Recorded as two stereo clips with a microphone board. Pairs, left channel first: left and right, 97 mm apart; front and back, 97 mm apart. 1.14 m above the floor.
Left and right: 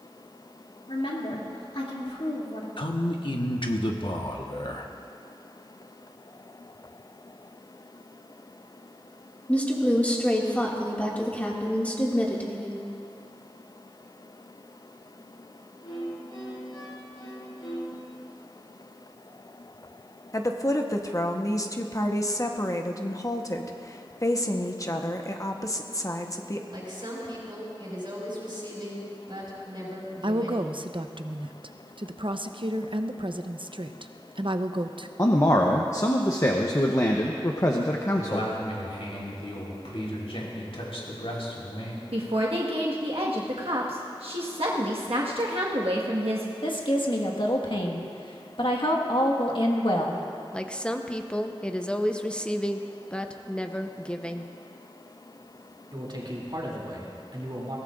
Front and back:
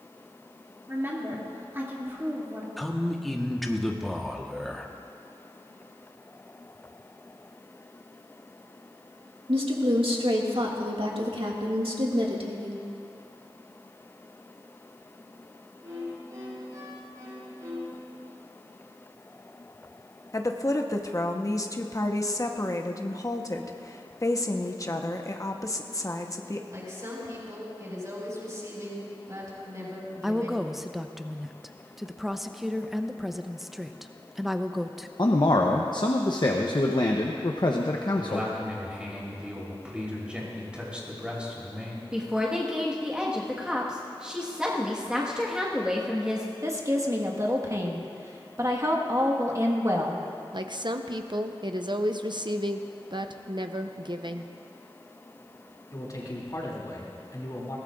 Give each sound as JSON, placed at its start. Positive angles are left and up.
{"t": 0.9, "sound": "a woman speaking", "azimuth_deg": 115, "distance_m": 2.5}
{"t": 2.8, "sound": "a man speaking", "azimuth_deg": 90, "distance_m": 1.2}
{"t": 9.5, "sound": "a woman speaking", "azimuth_deg": 165, "distance_m": 2.0}
{"t": 15.8, "sound": "a violin", "azimuth_deg": 125, "distance_m": 6.0}
{"t": 20.3, "sound": "a woman speaking", "azimuth_deg": 45, "distance_m": 0.9}
{"t": 26.7, "sound": "a woman speaking", "azimuth_deg": -130, "distance_m": 6.0}
{"t": 30.2, "sound": "a woman speaking", "azimuth_deg": -95, "distance_m": 0.6}
{"t": 35.2, "sound": "a man speaking", "azimuth_deg": 35, "distance_m": 0.8}
{"t": 38.2, "sound": "a man speaking", "azimuth_deg": 100, "distance_m": 3.5}
{"t": 42.1, "sound": "a woman speaking", "azimuth_deg": -100, "distance_m": 1.5}
{"t": 46.6, "sound": "a woman speaking", "azimuth_deg": 120, "distance_m": 1.5}
{"t": 50.5, "sound": "a woman speaking", "azimuth_deg": 165, "distance_m": 0.7}
{"t": 55.9, "sound": "a man speaking", "azimuth_deg": -50, "distance_m": 2.5}